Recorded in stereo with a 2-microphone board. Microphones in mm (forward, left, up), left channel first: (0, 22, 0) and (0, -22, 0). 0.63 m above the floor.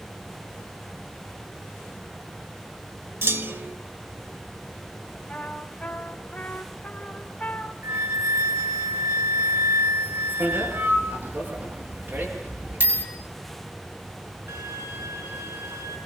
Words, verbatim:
Ready?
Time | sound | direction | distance
3.2 | a clunk | 65° right (ahead or behind) | 1.4 m
5.3 | a trumpet | 30° left (ahead or behind) | 2.5 m
7.8 | a flute | 65° right (ahead or behind) | 3 m
10.4 | a bicycle bell | 50° right (ahead or behind) | 8 m
14.5 | a violin | 80° right | 8.5 m